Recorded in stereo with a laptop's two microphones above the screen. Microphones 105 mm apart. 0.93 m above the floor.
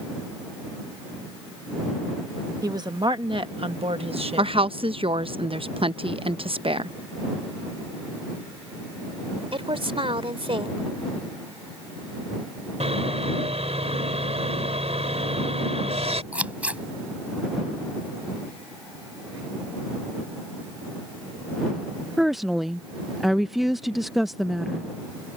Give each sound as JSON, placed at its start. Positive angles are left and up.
{"t": 2.6, "sound": "a woman speaking", "side_deg": -35}
{"t": 4.4, "sound": "a woman speaking", "side_deg": -60}
{"t": 9.5, "sound": "a woman speaking", "side_deg": -60}
{"t": 12.8, "sound": "sawing", "side_deg": -80}
{"t": 16.3, "sound": "scissors", "side_deg": -15}
{"t": 22.2, "sound": "a woman speaking", "side_deg": 0}